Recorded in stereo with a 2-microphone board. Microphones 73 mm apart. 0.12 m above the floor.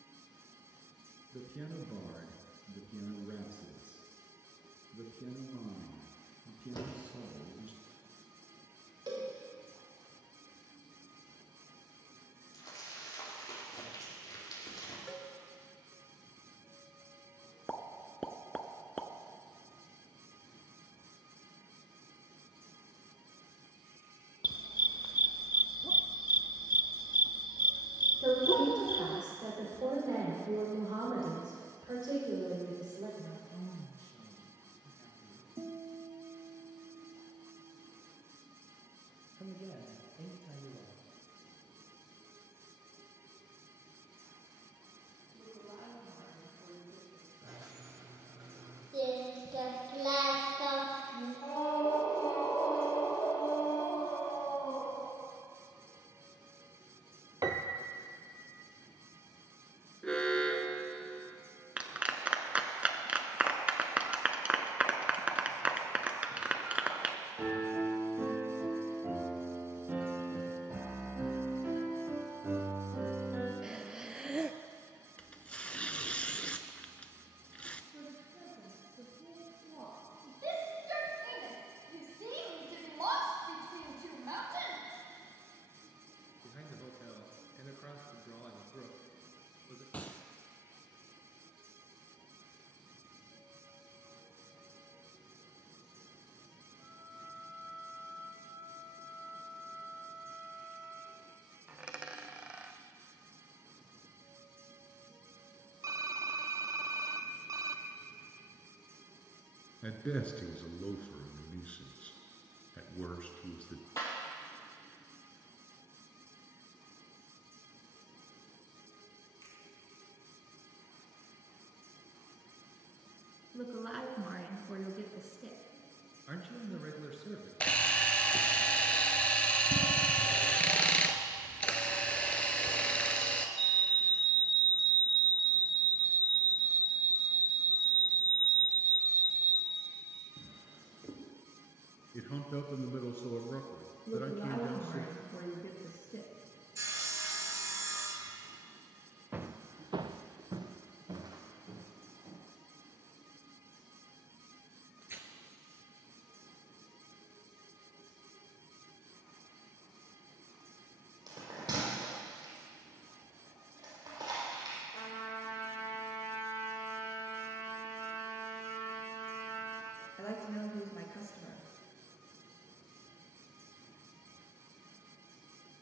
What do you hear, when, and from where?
1.3 s a man speaking: 20° right (ahead or behind), 1.7 m
6.7 s a door slam: 75° left (ahead or behind), 3 m
9.1 s a cowbell: 65° right (ahead or behind), 3.5 m
12.5 s crumpling: 60° left (ahead or behind), 4.5 m
15.1 s a cowbell: centre (ahead or behind), 2.5 m
17.7 s a pop: 15° left (ahead or behind), 0.6 m
24.4 s a dog barking: 70° left (ahead or behind), 0.8 m
28.2 s a woman speaking: 75° right (ahead or behind), 6.5 m
33.2 s a woman speaking: 50° left (ahead or behind), 2 m
35.6 s a guitar: 60° right (ahead or behind), 2 m
39.4 s a man speaking: 25° right (ahead or behind), 2 m
45.3 s a woman speaking: 65° right (ahead or behind), 5.5 m
47.4 s a squeak: 55° right (ahead or behind), 2 m
48.9 s singing: 75° right (ahead or behind), 3 m
51.4 s a scream: 60° left (ahead or behind), 4 m
57.4 s a piano: 60° right (ahead or behind), 1.0 m
60.0 s an alarm: 10° left (ahead or behind), 0.8 m
61.8 s a clap: 20° right (ahead or behind), 1.0 m
67.4 s a piano: 25° right (ahead or behind), 2 m
73.6 s breathing: 10° right (ahead or behind), 0.7 m
75.2 s tearing paper: 15° left (ahead or behind), 0.5 m
77.9 s a woman speaking: 35° right (ahead or behind), 3 m
80.4 s a shout: 50° right (ahead or behind), 3 m
86.4 s a man speaking: 20° left (ahead or behind), 1.7 m
89.9 s a gunshot: 20° left (ahead or behind), 0.8 m
96.8 s a flute: 60° right (ahead or behind), 4.5 m
101.7 s a dropped coin: 15° right (ahead or behind), 0.9 m
105.8 s typing on a keyboard: 50° right (ahead or behind), 0.6 m
109.8 s a man speaking: 20° left (ahead or behind), 1.2 m
114.0 s a clap: 45° left (ahead or behind), 3.5 m
119.4 s a finger snap: 60° left (ahead or behind), 3 m
123.5 s a woman speaking: 5° right (ahead or behind), 1.6 m
126.3 s a man speaking: 10° right (ahead or behind), 1.7 m
127.6 s a camera shutter: 20° left (ahead or behind), 0.9 m
133.6 s a fire alarm: 5° left (ahead or behind), 2.5 m
140.4 s a drawer: 30° right (ahead or behind), 3.5 m
142.1 s a man speaking: 30° left (ahead or behind), 1.2 m
144.1 s a woman speaking: 40° left (ahead or behind), 2 m
146.8 s sawing: 40° right (ahead or behind), 1.1 m
149.3 s footsteps: 25° right (ahead or behind), 0.8 m; by 152.4 s 50° right (ahead or behind), 3 m
155.0 s tearing paper: 35° right (ahead or behind), 1.1 m
161.3 s a bell: 70° right (ahead or behind), 5.5 m
164.9 s a trumpet: 85° left, 5.5 m
170.2 s a woman speaking: 40° left (ahead or behind), 2.5 m